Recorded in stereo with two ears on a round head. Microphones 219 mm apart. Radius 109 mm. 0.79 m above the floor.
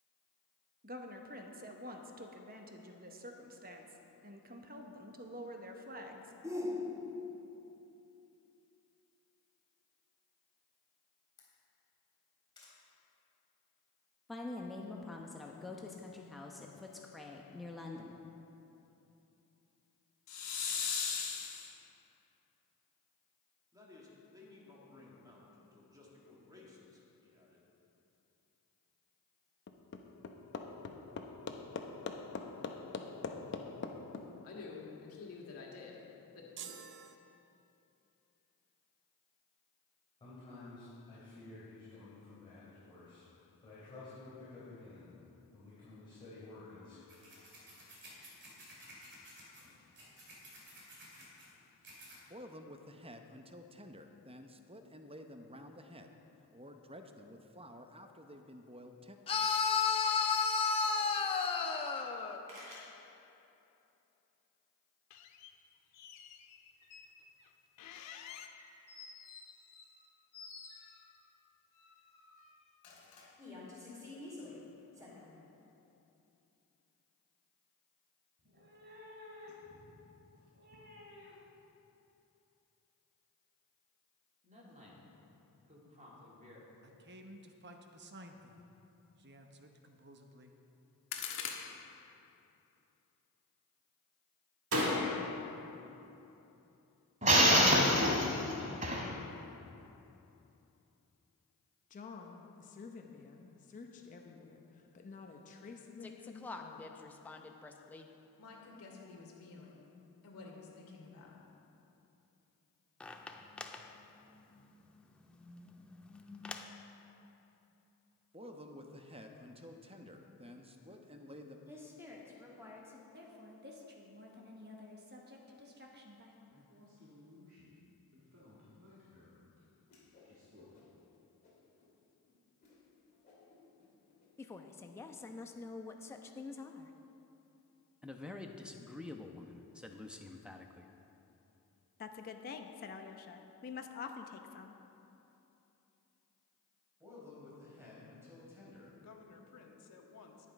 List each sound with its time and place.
0.8 s a woman speaking: 35° right (ahead or behind), 0.9 m
6.4 s a shout: 10° right (ahead or behind), 0.9 m
11.4 s a camera shutter: 20° left (ahead or behind), 2.5 m
14.3 s a woman speaking: centre (ahead or behind), 0.7 m
20.3 s a hiss: 75° left (ahead or behind), 3 m
23.7 s a man speaking: 15° right (ahead or behind), 1.9 m
29.7 s hammering: 45° left (ahead or behind), 0.8 m
34.4 s a man speaking: 60° left (ahead or behind), 2 m
36.6 s a chime: 45° right (ahead or behind), 0.5 m
40.2 s a man speaking: 20° left (ahead or behind), 3 m
47.1 s scissors: 45° right (ahead or behind), 3 m
52.3 s a man speaking: 25° right (ahead or behind), 0.5 m
59.3 s a scream: 20° left (ahead or behind), 0.9 m
62.5 s a camera shutter: 65° right (ahead or behind), 3.5 m
65.1 s a squeak: 65° left (ahead or behind), 0.8 m
68.6 s a squeak: 80° left, 3 m
73.4 s a woman speaking: 15° right (ahead or behind), 2.5 m
78.4 s a cat meowing: 40° right (ahead or behind), 1.9 m
84.4 s a man speaking: 30° right (ahead or behind), 2 m
86.8 s a man speaking: 45° right (ahead or behind), 0.8 m
91.1 s a crack: 50° left (ahead or behind), 1.2 m
94.7 s a door slam: 60° right (ahead or behind), 1.7 m
97.2 s breaking glass: 30° right (ahead or behind), 1.2 m
101.9 s a woman speaking: 30° left (ahead or behind), 0.8 m
106.0 s a woman speaking: 5° left (ahead or behind), 0.6 m
108.4 s a woman speaking: 60° left (ahead or behind), 2.5 m
113.0 s a squeak: 5° left (ahead or behind), 0.6 m
118.3 s a man speaking: 20° right (ahead or behind), 0.7 m
121.7 s a woman speaking: 10° right (ahead or behind), 1.7 m
123.1 s a woman speaking: 40° right (ahead or behind), 1.2 m
126.5 s a man speaking: 55° right (ahead or behind), 1.8 m
129.9 s a whoosh: 35° left (ahead or behind), 3 m
134.4 s a woman speaking: 10° left (ahead or behind), 0.6 m
138.0 s a man speaking: 5° right (ahead or behind), 0.6 m
142.0 s a woman speaking: 35° left (ahead or behind), 0.7 m
147.0 s a man speaking: 10° right (ahead or behind), 3.5 m
149.0 s a woman speaking: 65° left (ahead or behind), 1.3 m